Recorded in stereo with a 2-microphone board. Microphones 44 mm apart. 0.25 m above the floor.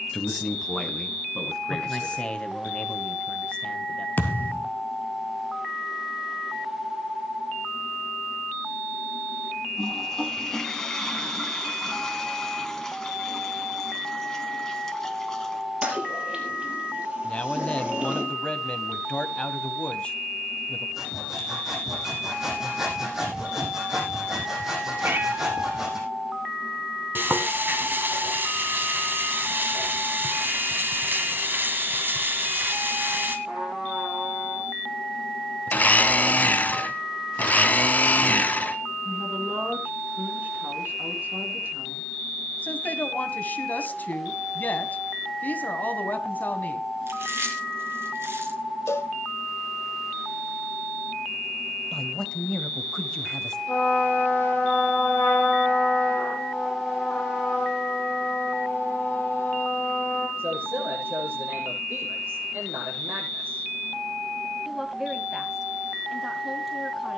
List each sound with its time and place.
0.1 s a man speaking: 10° left (ahead or behind), 1.2 m; by 2.7 s 5° left (ahead or behind), 4 m
1.7 s a man speaking: 25° left (ahead or behind), 1.8 m
4.2 s a thud: 45° left (ahead or behind), 1.5 m
9.8 s a toilet flushing: 10° left (ahead or behind), 2.0 m
15.8 s a toilet flushing: 20° right (ahead or behind), 4 m
17.2 s a man speaking: 25° left (ahead or behind), 1.2 m
21.0 s sawing: 10° right (ahead or behind), 6.5 m
25.0 s a cat meowing: 55° right (ahead or behind), 1.5 m
27.1 s frying: 50° right (ahead or behind), 1.5 m
33.5 s a trumpet: 15° right (ahead or behind), 6 m
35.7 s a blender: 40° left (ahead or behind), 1.0 m
39.0 s a woman speaking: 45° right (ahead or behind), 4 m
42.6 s a woman speaking: 40° left (ahead or behind), 1.8 m
47.1 s chewing: 65° right (ahead or behind), 3.5 m
48.9 s a cowbell: 90° left, 1.4 m
51.9 s a man speaking: 15° left (ahead or behind), 1.2 m
53.7 s a trumpet: 50° left (ahead or behind), 7.5 m
60.4 s a man speaking: 45° right (ahead or behind), 8.5 m
64.7 s a woman speaking: 5° right (ahead or behind), 1.3 m